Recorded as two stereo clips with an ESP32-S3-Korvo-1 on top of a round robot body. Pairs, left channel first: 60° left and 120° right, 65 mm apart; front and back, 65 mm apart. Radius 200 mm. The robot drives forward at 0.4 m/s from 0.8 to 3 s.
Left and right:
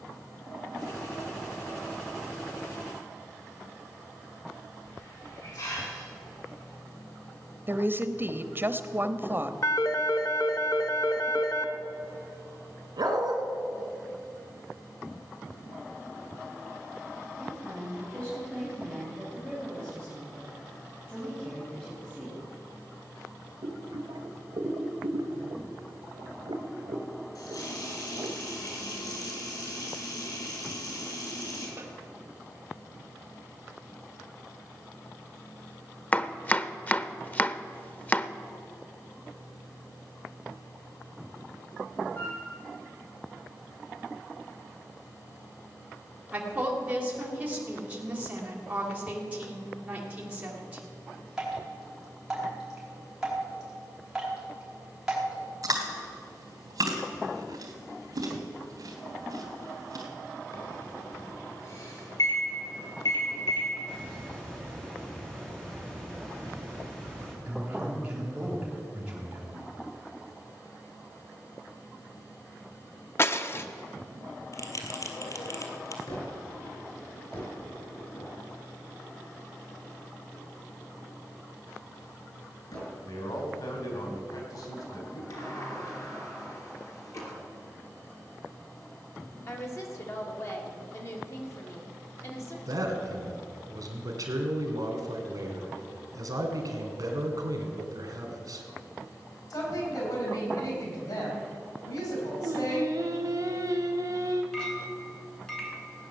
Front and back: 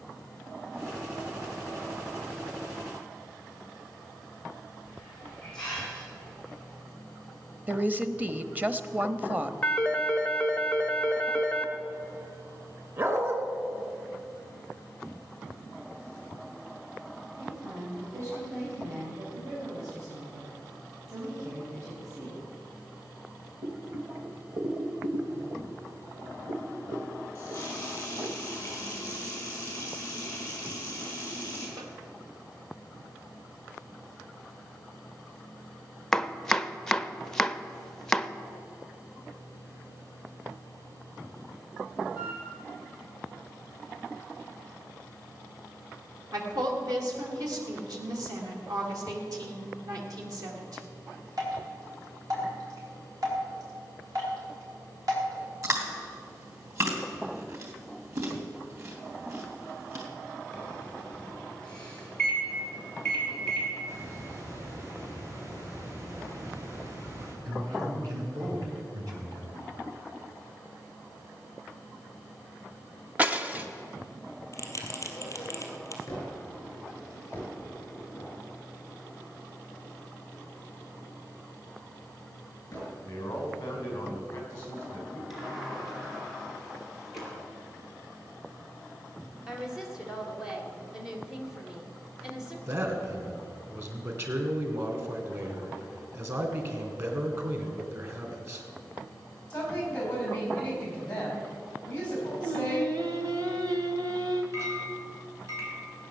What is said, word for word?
There is indeed just one thought. I quote this from his speech in the Senate, August eighteenth, nineteen seventeen. I resisted all the way, a new thing for me. And a certain that opinion was materially modified later as I became better acquainted with their habits. Something that wouldn't mean anything to them. Musicals, say.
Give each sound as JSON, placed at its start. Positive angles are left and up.
{"t": 4.8, "sound": "a hiss", "azimuth_deg": 75, "distance_m": 6.5}
{"t": 7.7, "sound": "a woman speaking", "azimuth_deg": -140, "distance_m": 1.1}
{"t": 9.6, "sound": "a phone ringing", "azimuth_deg": 70, "distance_m": 1.3}
{"t": 13.0, "sound": "a dog barking", "azimuth_deg": -140, "distance_m": 3.0}
{"t": 17.4, "sound": "a woman speaking", "azimuth_deg": 135, "distance_m": 4.0}
{"t": 23.6, "sound": "boiling", "azimuth_deg": -135, "distance_m": 1.0}
{"t": 27.4, "sound": "a running tap", "azimuth_deg": 55, "distance_m": 4.5}
{"t": 31.8, "sound": "a snare drum", "azimuth_deg": -175, "distance_m": 1.4}
{"t": 36.1, "sound": "chopping", "azimuth_deg": 70, "distance_m": 0.9}
{"t": 42.1, "sound": "a flute", "azimuth_deg": 105, "distance_m": 6.5}
{"t": 46.3, "sound": "a woman speaking", "azimuth_deg": 170, "distance_m": 3.5}
{"t": 51.4, "sound": "dripping", "azimuth_deg": 160, "distance_m": 4.5}
{"t": 55.6, "sound": "chewing", "azimuth_deg": -145, "distance_m": 3.0}
{"t": 60.5, "sound": "a microwave", "azimuth_deg": 70, "distance_m": 4.0}
{"t": 63.9, "sound": "a hiss", "azimuth_deg": 135, "distance_m": 4.0}
{"t": 67.5, "sound": "a man speaking", "azimuth_deg": 165, "distance_m": 3.5}
{"t": 73.2, "sound": "breaking glass", "azimuth_deg": 115, "distance_m": 0.7}
{"t": 74.5, "sound": "a bell", "azimuth_deg": 40, "distance_m": 2.5}
{"t": 76.1, "sound": "a gunshot", "azimuth_deg": 50, "distance_m": 6.0}
{"t": 83.0, "sound": "a man speaking", "azimuth_deg": 60, "distance_m": 4.5}
{"t": 85.3, "sound": "a sliding door", "azimuth_deg": 95, "distance_m": 3.0}
{"t": 89.5, "sound": "a woman speaking", "azimuth_deg": 100, "distance_m": 2.5}
{"t": 92.7, "sound": "a man speaking", "azimuth_deg": -140, "distance_m": 3.0}
{"t": 99.5, "sound": "a woman speaking", "azimuth_deg": 65, "distance_m": 5.0}
{"t": 102.4, "sound": "singing", "azimuth_deg": -155, "distance_m": 0.6}
{"t": 104.5, "sound": "a clink", "azimuth_deg": 140, "distance_m": 3.0}